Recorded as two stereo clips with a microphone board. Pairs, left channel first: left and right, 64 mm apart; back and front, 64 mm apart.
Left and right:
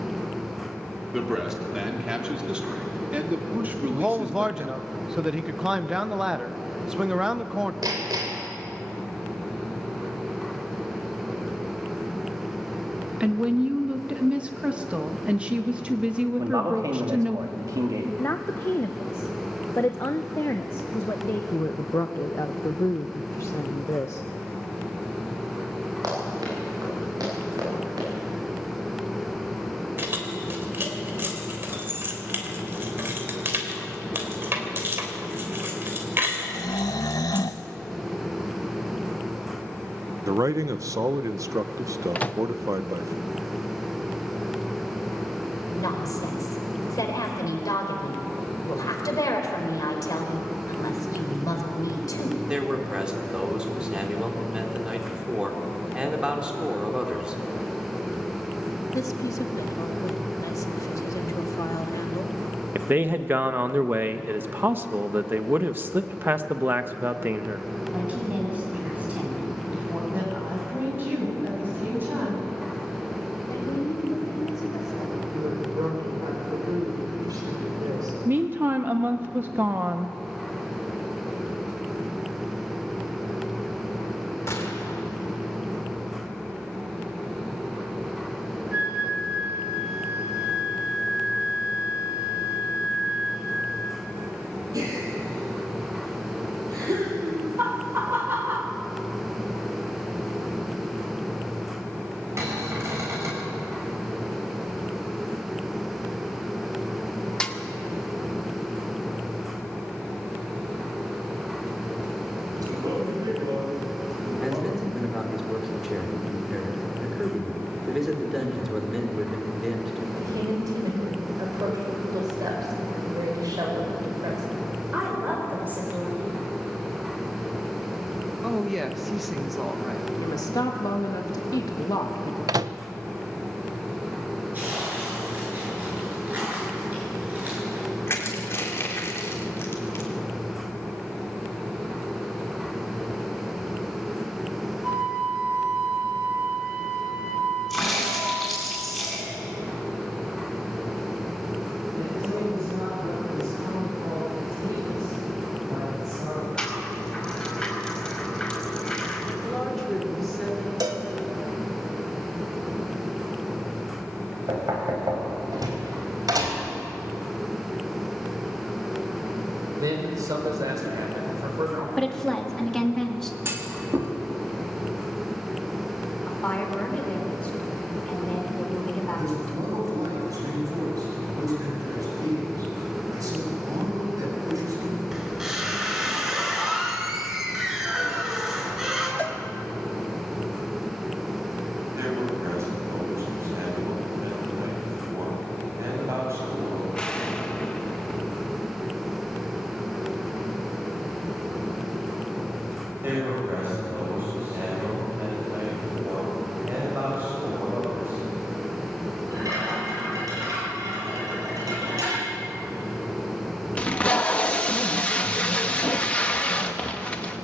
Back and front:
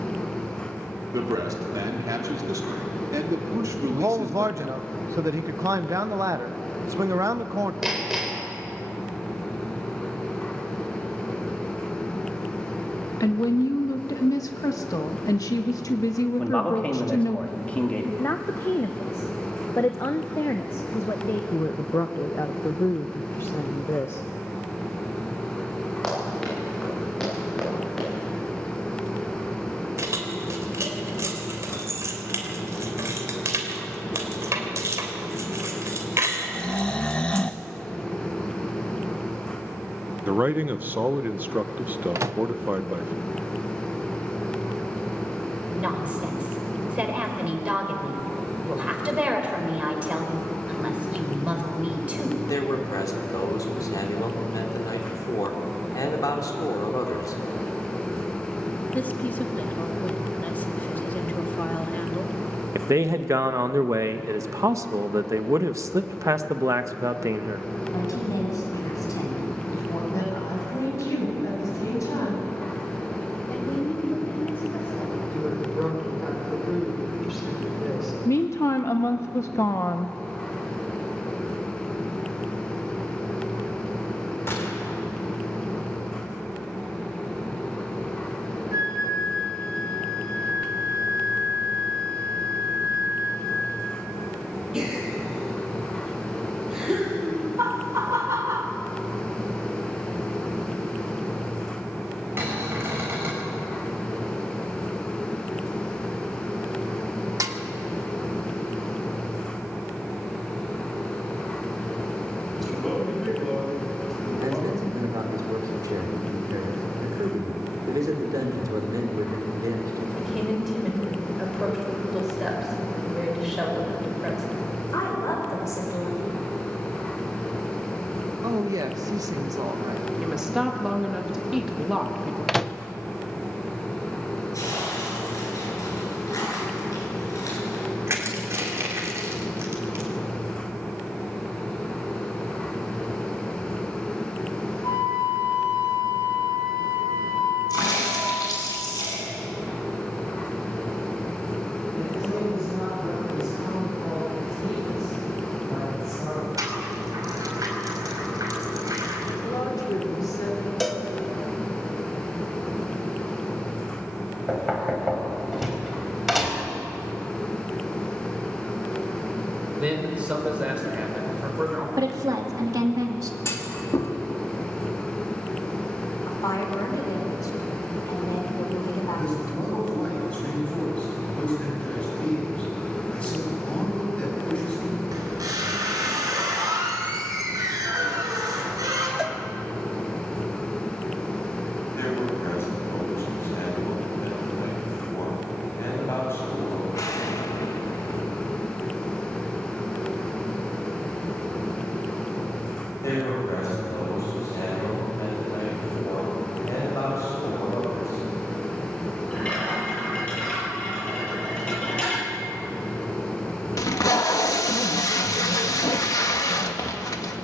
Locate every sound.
1.1 s a man speaking: 5° right, 3.5 m; by 4.9 s 45° right, 2 m
3.9 s a man speaking: 15° right, 0.9 m
7.8 s hammering: 85° right, 3.5 m
13.2 s a woman speaking: 160° right, 1.1 m
16.4 s a man speaking: 110° right, 2.5 m
18.2 s a woman speaking: 135° left, 0.8 m
21.5 s a woman speaking: 130° left, 0.7 m
26.0 s running footsteps: 100° right, 9.5 m; by 28.1 s 95° right, 11.5 m
30.0 s keys jangling: 40° right, 3 m
36.4 s snoring: 105° left, 0.8 m
40.3 s a man speaking: 60° right, 0.7 m
42.1 s a microwave: 30° left, 0.6 m
45.8 s a woman speaking: 70° left, 4 m
52.5 s a man speaking: 165° right, 3 m
58.9 s a woman speaking: 120° left, 1.8 m
62.8 s a man speaking: 35° right, 1.0 m
67.9 s a woman speaking: 155° right, 7 m
70.1 s a woman speaking: 150° right, 8.5 m
73.5 s a woman speaking: 125° left, 4 m
75.3 s a woman speaking: 85° right, 4.5 m
78.2 s a woman speaking: 145° right, 0.9 m
84.5 s a gunshot: 135° left, 3.5 m
88.7 s a flute: 25° right, 8 m
94.7 s a gasp: 80° right, 7.5 m
97.6 s laughter: 40° right, 2 m
102.4 s a cupboard door: 50° right, 7.5 m
107.4 s a snare drum: 15° left, 1.5 m
112.5 s a man speaking: 90° right, 6.5 m
114.4 s a man speaking: 5° right, 3.5 m
120.2 s a woman speaking: 85° right, 6 m
124.9 s a woman speaking: 150° right, 5 m
128.4 s a woman speaking: straight ahead, 1.2 m
130.2 s a woman speaking: 80° left, 1.8 m
132.5 s a microwave: 95° right, 0.6 m
134.5 s tearing paper: 150° right, 9.5 m
138.1 s crushing: 45° left, 3 m
144.8 s a flute: 160° right, 9 m
147.7 s a crack: straight behind, 9 m
151.9 s a man speaking: 100° right, 10 m
156.6 s a rattle: 15° left, 5 m
159.4 s a woman speaking: straight behind, 4.5 m
160.8 s a cowbell: 90° right, 2.0 m
164.5 s knocking: 85° right, 4 m
169.8 s a man speaking: 70° right, 4.5 m
172.0 s a woman speaking: 5° left, 2.5 m
173.4 s a clunk: 140° right, 2.5 m
176.3 s a woman speaking: 160° left, 4.5 m
179.1 s a man speaking: 110° right, 7 m
185.1 s a squeak: 10° right, 6.5 m
189.2 s a cowbell: 65° left, 0.7 m
191.9 s a man speaking: 130° right, 7.5 m
196.9 s an explosion: 165° left, 1.8 m
203.0 s a man speaking: 145° right, 7.5 m
209.3 s a rattle: 110° right, 9 m
213.8 s tape being pulled: 160° left, 1.6 m